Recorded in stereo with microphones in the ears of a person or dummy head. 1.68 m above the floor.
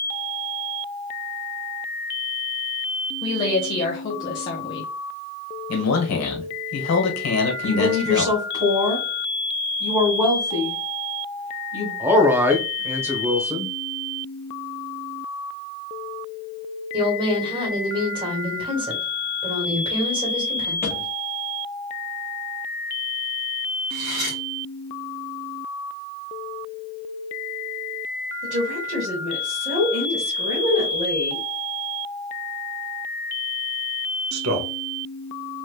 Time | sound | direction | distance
3.2 | a woman speaking | 25° left (ahead or behind) | 0.7 m
5.7 | a man speaking | 80° left | 1.2 m
7.6 | a woman speaking | 15° right (ahead or behind) | 1.9 m
12.0 | a man speaking | 10° right (ahead or behind) | 0.8 m
16.9 | a woman speaking | 25° right (ahead or behind) | 1.9 m
20.8 | a thud | 15° left (ahead or behind) | 1.0 m
23.9 | cutlery clinking | 45° right (ahead or behind) | 1.6 m
28.4 | a woman speaking | 35° right (ahead or behind) | 1.1 m
34.3 | a man speaking | 70° right (ahead or behind) | 0.8 m